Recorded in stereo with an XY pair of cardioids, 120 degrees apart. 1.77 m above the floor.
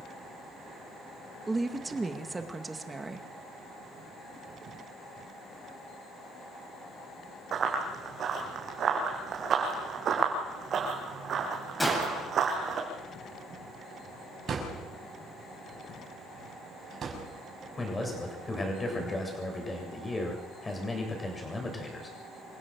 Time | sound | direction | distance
1.5 | a woman speaking | 20° right | 2 m
7.5 | running footsteps | 50° right | 5.5 m
11.8 | a gunshot | 5° left | 8.5 m
14.5 | a thud | 45° right | 6 m
17.8 | a man speaking | 15° left | 8 m